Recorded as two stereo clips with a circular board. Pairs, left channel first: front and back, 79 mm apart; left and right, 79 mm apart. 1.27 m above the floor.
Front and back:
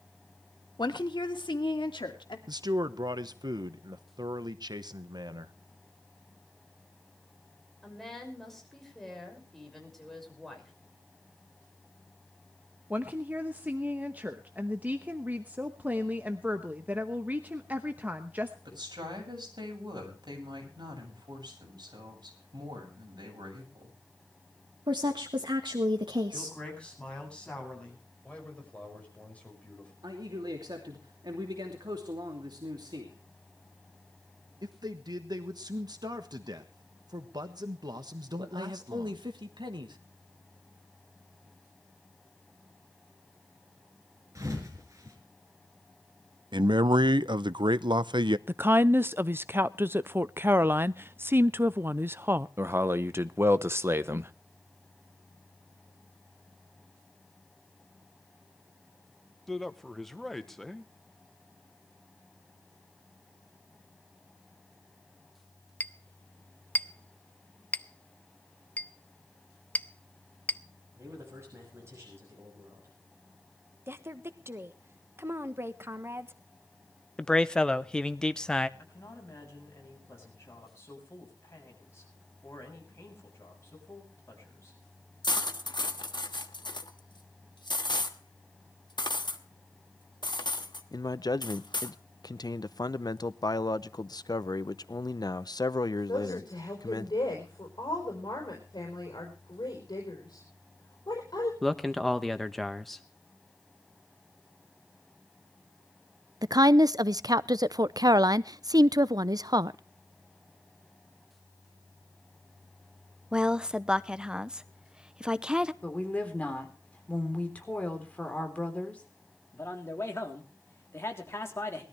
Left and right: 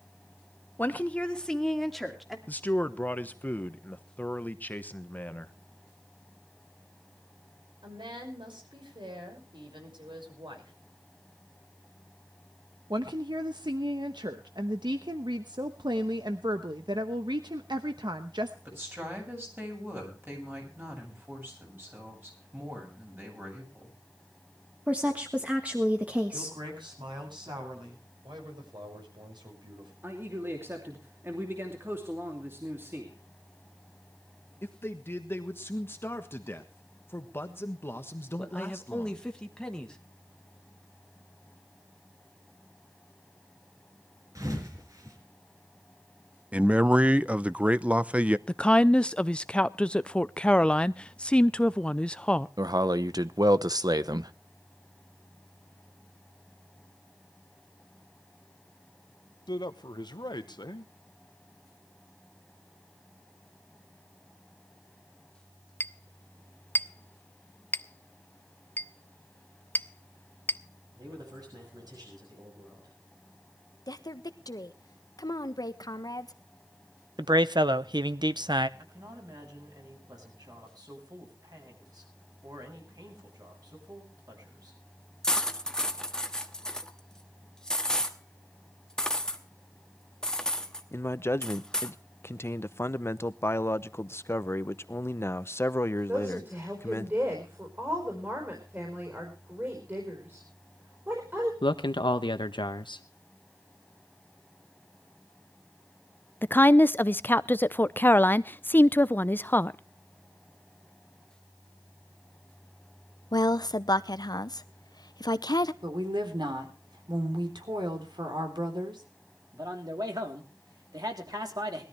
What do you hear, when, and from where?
0.8 s a woman speaking: 25° left, 1.5 m; by 2.4 s 5° right, 2.5 m
2.5 s a man speaking: 155° left, 1.1 m
7.8 s a woman speaking: 85° right, 6 m
12.9 s a woman speaking: 110° right, 0.9 m
18.6 s a woman speaking: 150° right, 7.5 m
24.9 s a woman speaking: 165° right, 1.5 m
26.3 s a man speaking: 75° right, 8 m
28.2 s a man speaking: 70° right, 6.5 m
30.0 s a man speaking: 150° right, 3 m
34.6 s a man speaking: 150° left, 1.3 m
38.4 s a man speaking: 170° left, 1.7 m
44.4 s a thud: 135° right, 4.5 m
46.5 s a man speaking: 165° right, 0.5 m
48.5 s a woman speaking: 150° left, 0.6 m
52.6 s a man speaking: 125° right, 0.9 m
59.5 s a man speaking: 85° left, 1.3 m
65.8 s a clink: 50° left, 0.6 m
71.0 s a man speaking: 125° right, 6.5 m
73.9 s a woman speaking: 125° left, 1.3 m
77.2 s a man speaking: 80° right, 0.8 m
78.8 s a woman speaking: 55° right, 7.5 m
85.2 s cutlery clinking: 5° left, 1.2 m
90.9 s a man speaking: 30° left, 0.7 m
96.1 s a woman speaking: 30° right, 4.5 m
101.6 s a man speaking: 85° left, 0.8 m
106.4 s a woman speaking: 150° left, 0.6 m
113.3 s a woman speaking: 100° left, 0.8 m
115.8 s a woman speaking: 75° right, 3.5 m
119.5 s a man speaking: 55° right, 3.5 m